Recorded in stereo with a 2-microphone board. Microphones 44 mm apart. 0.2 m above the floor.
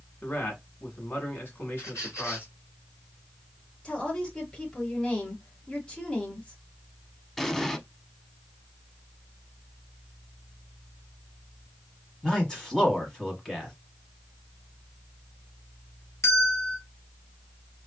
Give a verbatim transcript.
The rat, with a muttering exclamation of surprise. Tell all these good people your name, your two names. Ninth floor, Philip gasped.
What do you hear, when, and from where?
0.2 s a man speaking: 45° left (ahead or behind), 1.6 m
1.8 s a squeak: 80° left, 1.7 m
3.8 s a woman speaking: 20° left (ahead or behind), 1.0 m
7.4 s an explosion: 10° left (ahead or behind), 0.5 m
12.2 s a man speaking: 10° left (ahead or behind), 1.2 m
16.2 s a bell: 70° left (ahead or behind), 1.3 m